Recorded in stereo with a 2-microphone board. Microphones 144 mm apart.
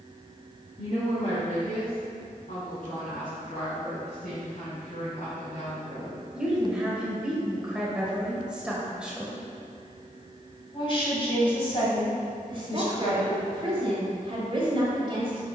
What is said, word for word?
You know where my rig is?" Uncle John asked the driver, at the same time peering up and down the road. "You needn't have him beaten," cried Beverly, stopping short. "Why should James the Second, the stepbrother of the President, have risen up against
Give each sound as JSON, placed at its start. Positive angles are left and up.
{"t": 0.8, "sound": "a woman speaking", "side_deg": 55, "distance_m": 2.0}
{"t": 6.3, "sound": "a woman speaking", "side_deg": -5, "distance_m": 1.4}
{"t": 10.7, "sound": "a woman speaking", "side_deg": 35, "distance_m": 2.0}
{"t": 12.5, "sound": "a woman speaking", "side_deg": -35, "distance_m": 1.8}